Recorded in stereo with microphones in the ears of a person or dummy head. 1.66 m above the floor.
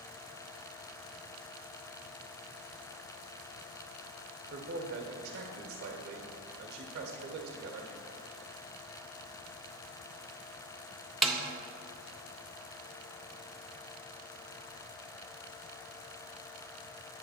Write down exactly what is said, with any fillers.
Her forehead contracted slightly, and she pressed her lips together.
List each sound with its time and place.
4.5 s a man speaking: 60° right (ahead or behind), 1.1 m
11.2 s a snare drum: 5° left (ahead or behind), 0.6 m